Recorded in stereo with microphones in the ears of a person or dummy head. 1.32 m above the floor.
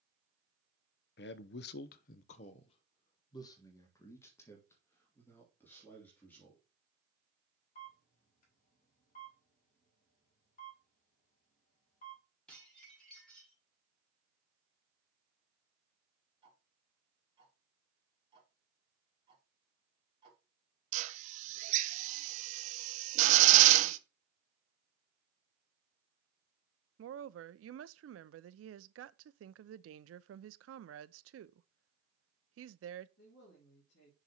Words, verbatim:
Bad whistled and called, listening after each attempt without the slightest result. Moreover, you must remember that he has got to think of the danger from his comrades, too. He's there. They willingly take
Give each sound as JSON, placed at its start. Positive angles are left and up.
{"t": 1.2, "sound": "a man speaking", "side_deg": 55, "distance_m": 0.6}
{"t": 7.8, "sound": "a camera shutter", "side_deg": 50, "distance_m": 3.0}
{"t": 12.5, "sound": "dishes clattering", "side_deg": 5, "distance_m": 5.0}
{"t": 16.4, "sound": "ticking", "side_deg": -30, "distance_m": 3.0}
{"t": 20.9, "sound": "a drill", "side_deg": -45, "distance_m": 0.7}
{"t": 27.0, "sound": "a woman speaking", "side_deg": -80, "distance_m": 0.5}
{"t": 33.2, "sound": "a man speaking", "side_deg": 65, "distance_m": 2.5}